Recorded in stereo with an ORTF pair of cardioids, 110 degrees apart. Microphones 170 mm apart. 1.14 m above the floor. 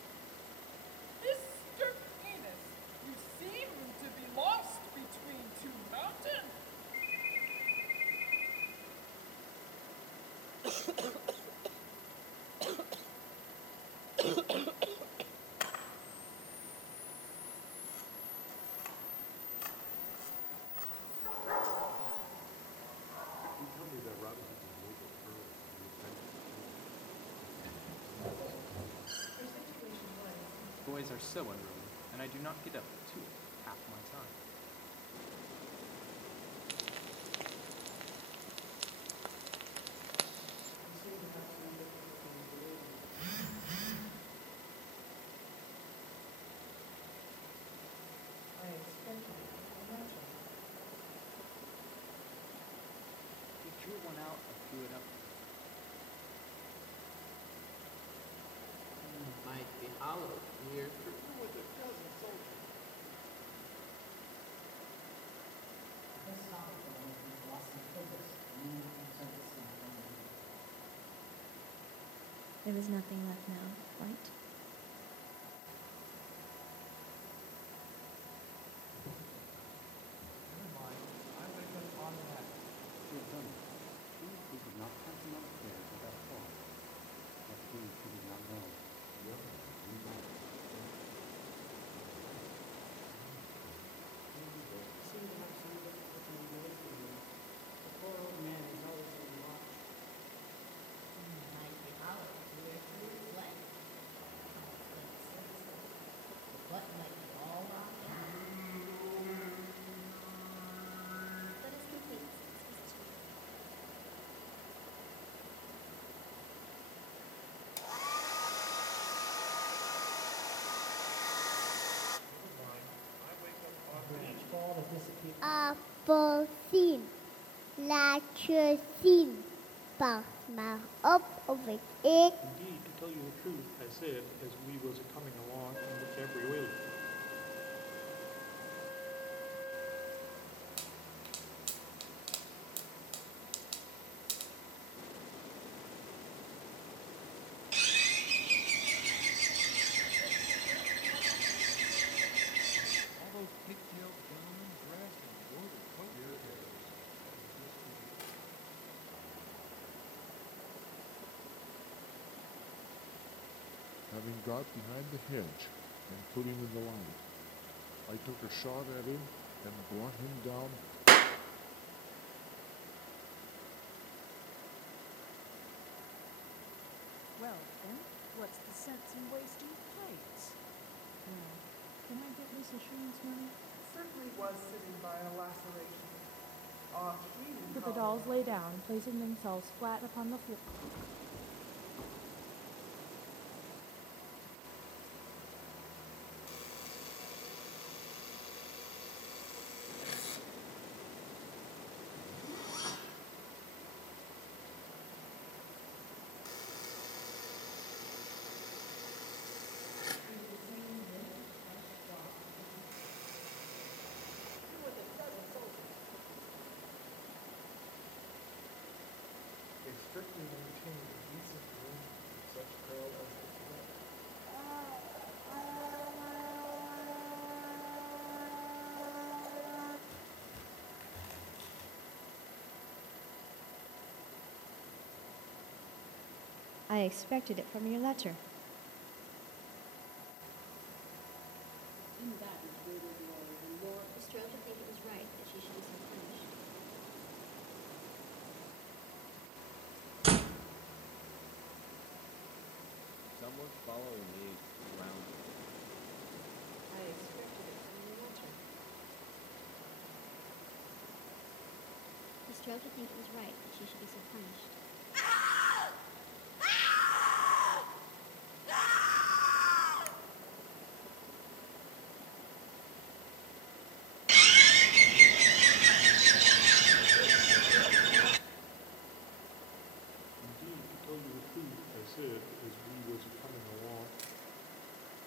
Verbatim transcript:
Mister Enos, you seem to be lost between two mountains. Boys are so unruly, and I do not get up to it half my time. I expected it to imagine. You drew one out and threw it up. Might be hollow here with a dozen soldiers. The sound of these glossy figures moved into the sea. There was nothing left now, right? Never mind. I wake up on that. You're done. We did not have enough there without thought. That things we did not know. Appelsien, laat je zien. Pas maar op of ik eet. Indeed, to tell you the truth, I said as we was coming along in the cabriolet. Having got behind the hedge and put him in the light, I took a shot at him and brought him down. Well, then, what's the sense in wasting plates? Well, can I get this assurance money? Certainly was sitting by a laceration. Uh, but the dolls lay down, placing themselves flat upon the floor. Strictly maintained a decent room with such peril as this was. I expected it from your letter. And that is greater glory than more. I strove to think it was right that she should be so punished. Someone's following me around. I expected it from your letter. I strove to think it was right that she should be so punished.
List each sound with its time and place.
1.2 s a shout: 50° right, 1.6 m
6.9 s an alarm: 40° left, 3 m
10.6 s a cough: 40° right, 0.8 m
15.6 s a camera shutter: 60° left, 3.5 m
21.2 s a dog barking: 65° left, 7.5 m
23.6 s a man speaking: 10° left, 3.5 m
27.6 s a squeak: 25° right, 6.5 m
29.4 s a woman speaking: 60° left, 6.5 m
30.9 s a man speaking: 5° left, 1.9 m
36.7 s frying: 35° right, 0.7 m
40.9 s a man speaking: 60° left, 5 m
43.0 s a phone buzzing: 50° right, 4 m
48.6 s a woman speaking: 15° left, 6.5 m
53.6 s a man speaking: 5° left, 2.5 m
59.0 s a woman speaking: straight ahead, 3 m
61.2 s a man speaking: 55° left, 3 m
66.2 s a man speaking: 10° right, 7 m
72.7 s a woman speaking: 65° right, 1.1 m
79.0 s footsteps: 50° left, 9 m
80.5 s a man speaking: 15° right, 6 m
83.0 s a man speaking: 20° left, 2 m
89.2 s a man speaking: 40° left, 4 m
95.0 s a man speaking: 40° left, 4.5 m
101.2 s a woman speaking: 45° right, 5 m
108.0 s singing: 70° left, 8 m
111.6 s a woman speaking: 55° right, 5 m
117.8 s a hair dryer: 20° left, 1.2 m
122.3 s a man speaking: 65° right, 5 m
123.9 s a man speaking: 60° right, 5 m
125.4 s singing: 5° right, 0.6 m
132.4 s a man speaking: 5° left, 3.5 m
135.7 s a flute: 5° right, 3.5 m
140.8 s a pop: 35° right, 2.5 m
147.7 s a bird: 45° right, 2 m
153.2 s a man speaking: 65° left, 1.0 m
156.1 s a man speaking: straight ahead, 7 m
158.2 s crushing: 55° left, 4 m
164.1 s a man speaking: 25° left, 0.8 m
171.1 s a clap: 60° right, 0.7 m
177.4 s a woman speaking: 70° left, 0.7 m
181.3 s a woman speaking: 50° right, 1.1 m
183.7 s a woman speaking: 15° right, 5.5 m
187.8 s a woman speaking: 25° right, 0.8 m
190.7 s a thud: 10° left, 4.5 m
196.5 s a buzzer: 35° left, 2.5 m
202.2 s a zipper: 25° left, 5 m
206.4 s a buzzer: 25° left, 3 m
210.3 s a woman speaking: 45° left, 7 m
212.9 s a buzzer: 70° right, 5.5 m
214.7 s a man speaking: 65° right, 4.5 m
219.8 s a man speaking: 10° left, 4.5 m
224.4 s a blender: 20° right, 1.4 m
230.1 s a crack: 45° left, 9 m
236.9 s a woman speaking: 45° right, 0.9 m
242.2 s a woman speaking: 35° right, 2.5 m
244.1 s a woman speaking: 50° right, 4.5 m
250.2 s a door slam: 35° right, 0.9 m
253.3 s a man speaking: 30° left, 1.1 m
256.9 s a woman speaking: 55° right, 3.5 m
262.5 s a woman speaking: 40° left, 1.4 m
265.1 s a scream: 55° left, 2.5 m
270.1 s a finger snap: 40° right, 0.6 m
274.3 s a bird: 45° right, 0.6 m
280.4 s a man speaking: 30° left, 3.5 m
284.2 s chewing: 30° right, 5 m